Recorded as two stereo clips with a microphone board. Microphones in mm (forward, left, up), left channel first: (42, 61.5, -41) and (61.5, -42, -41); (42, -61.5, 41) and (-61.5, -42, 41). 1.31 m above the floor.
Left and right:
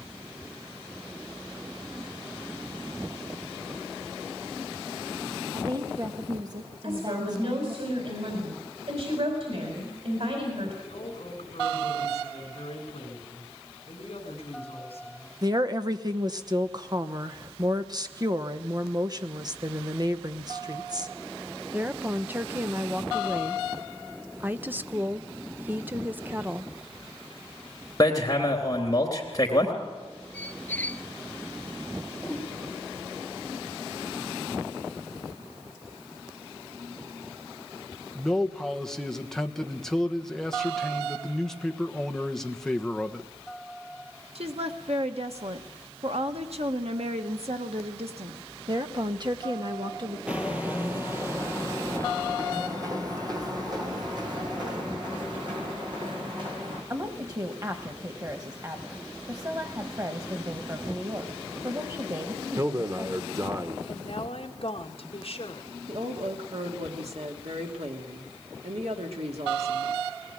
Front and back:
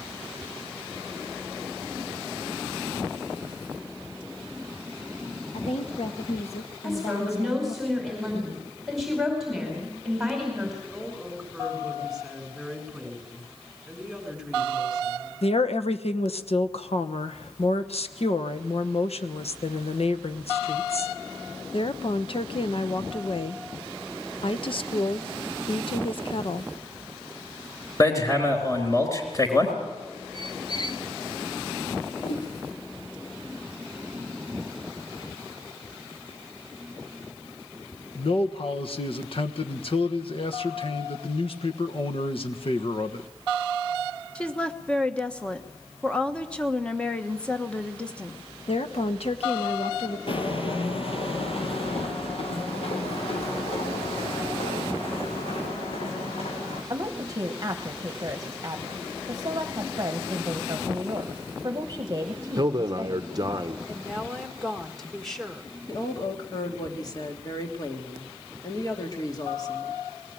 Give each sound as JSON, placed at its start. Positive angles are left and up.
{"t": 5.5, "sound": "a woman speaking", "azimuth_deg": -25, "distance_m": 1.4}
{"t": 6.8, "sound": "a woman speaking", "azimuth_deg": -100, "distance_m": 5.0}
{"t": 10.8, "sound": "a woman speaking", "azimuth_deg": 80, "distance_m": 3.5}
{"t": 15.4, "sound": "a woman speaking", "azimuth_deg": -25, "distance_m": 1.1}
{"t": 21.7, "sound": "a woman speaking", "azimuth_deg": -10, "distance_m": 0.7}
{"t": 28.0, "sound": "hammering", "azimuth_deg": 45, "distance_m": 4.0}
{"t": 30.3, "sound": "a squeak", "azimuth_deg": 25, "distance_m": 0.6}
{"t": 32.2, "sound": "a whoosh", "azimuth_deg": 20, "distance_m": 2.5}
{"t": 38.1, "sound": "a man speaking", "azimuth_deg": 15, "distance_m": 1.3}
{"t": 44.4, "sound": "a woman speaking", "azimuth_deg": -90, "distance_m": 1.4}
{"t": 48.7, "sound": "a woman speaking", "azimuth_deg": -30, "distance_m": 1.5}
{"t": 50.3, "sound": "footsteps", "azimuth_deg": 0, "distance_m": 2.0}
{"t": 56.9, "sound": "a woman speaking", "azimuth_deg": -135, "distance_m": 1.3}
{"t": 62.6, "sound": "a man speaking", "azimuth_deg": -135, "distance_m": 0.9}
{"t": 63.9, "sound": "a woman speaking", "azimuth_deg": 75, "distance_m": 1.8}
{"t": 65.9, "sound": "a woman speaking", "azimuth_deg": -65, "distance_m": 2.5}